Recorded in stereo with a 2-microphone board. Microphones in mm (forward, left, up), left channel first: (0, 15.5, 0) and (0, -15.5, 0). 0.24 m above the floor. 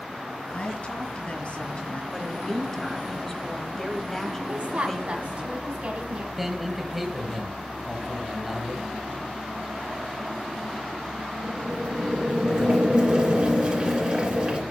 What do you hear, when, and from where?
0.5 s a woman speaking: 45° left (ahead or behind), 1.9 m
2.1 s a woman speaking: 15° left (ahead or behind), 1.3 m
4.5 s a woman speaking: 50° right (ahead or behind), 1.5 m
6.4 s a man speaking: 5° right (ahead or behind), 1.3 m
11.4 s boiling: 35° right (ahead or behind), 2.5 m